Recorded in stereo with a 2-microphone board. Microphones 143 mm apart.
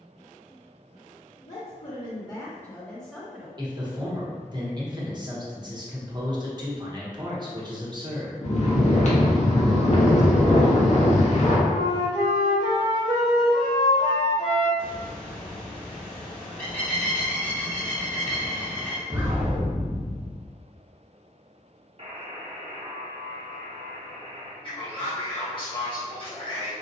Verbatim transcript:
If the former, then infinite substance is composed of two finite parts, which is absurd. You will not be held responsible for any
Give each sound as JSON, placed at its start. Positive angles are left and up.
{"t": 1.5, "sound": "a woman speaking", "side_deg": 55, "distance_m": 1.0}
{"t": 3.6, "sound": "a man speaking", "side_deg": -30, "distance_m": 1.0}
{"t": 8.4, "sound": "snoring", "side_deg": 50, "distance_m": 0.9}
{"t": 11.7, "sound": "a flute", "side_deg": 75, "distance_m": 1.3}
{"t": 14.8, "sound": "a bird", "side_deg": 10, "distance_m": 1.1}
{"t": 19.1, "sound": "an explosion", "side_deg": -15, "distance_m": 1.3}
{"t": 22.0, "sound": "a buzzer", "side_deg": -50, "distance_m": 0.7}
{"t": 24.6, "sound": "a man speaking", "side_deg": 35, "distance_m": 1.0}